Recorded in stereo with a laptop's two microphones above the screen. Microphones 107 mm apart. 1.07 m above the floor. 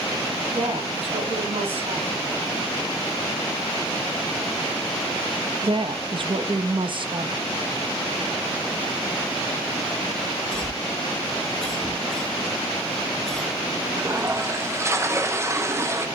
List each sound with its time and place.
0.5 s a woman speaking: 70° right (ahead or behind), 8 m
5.6 s a woman speaking: 50° right (ahead or behind), 1.0 m
10.5 s a cough: 5° left (ahead or behind), 1.3 m
14.0 s a toilet flushing: 25° right (ahead or behind), 0.7 m